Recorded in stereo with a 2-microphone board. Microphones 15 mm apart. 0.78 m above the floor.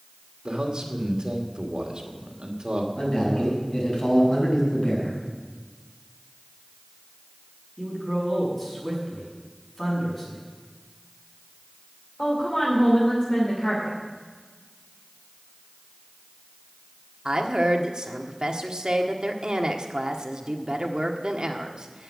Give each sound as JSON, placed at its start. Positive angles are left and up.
{"t": 0.5, "sound": "a man speaking", "side_deg": -70, "distance_m": 2.0}
{"t": 3.0, "sound": "a man speaking", "side_deg": 65, "distance_m": 5.5}
{"t": 7.8, "sound": "a man speaking", "side_deg": 20, "distance_m": 6.0}
{"t": 12.2, "sound": "a woman speaking", "side_deg": 60, "distance_m": 3.0}
{"t": 17.2, "sound": "a woman speaking", "side_deg": -70, "distance_m": 1.5}